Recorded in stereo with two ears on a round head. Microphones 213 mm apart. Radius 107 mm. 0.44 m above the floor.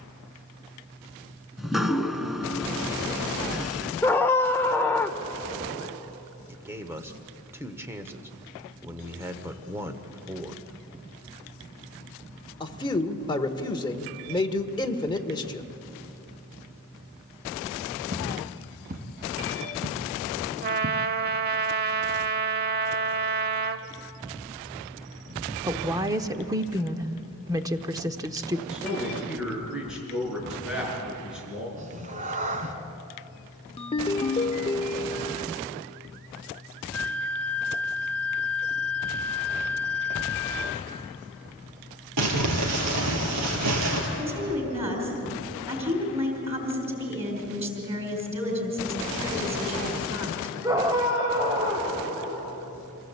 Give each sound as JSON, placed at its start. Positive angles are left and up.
{"t": 1.6, "sound": "dripping", "side_deg": 0, "distance_m": 1.0}
{"t": 4.0, "sound": "a scream", "side_deg": 10, "distance_m": 1.1}
{"t": 6.5, "sound": "a man speaking", "side_deg": -10, "distance_m": 1.2}
{"t": 12.6, "sound": "a man speaking", "side_deg": 20, "distance_m": 1.2}
{"t": 18.1, "sound": "footsteps", "side_deg": -30, "distance_m": 3.5}
{"t": 20.6, "sound": "a trumpet", "side_deg": -40, "distance_m": 0.7}
{"t": 25.6, "sound": "a woman speaking", "side_deg": -15, "distance_m": 0.7}
{"t": 28.7, "sound": "a man speaking", "side_deg": -5, "distance_m": 6.5}
{"t": 31.8, "sound": "a cat meowing", "side_deg": -35, "distance_m": 2.0}
{"t": 33.8, "sound": "a ringtone", "side_deg": 25, "distance_m": 0.6}
{"t": 36.9, "sound": "a flute", "side_deg": 5, "distance_m": 0.6}
{"t": 42.2, "sound": "crumpling", "side_deg": -80, "distance_m": 4.0}
{"t": 44.2, "sound": "a woman speaking", "side_deg": -25, "distance_m": 4.0}
{"t": 50.6, "sound": "a scream", "side_deg": -15, "distance_m": 2.5}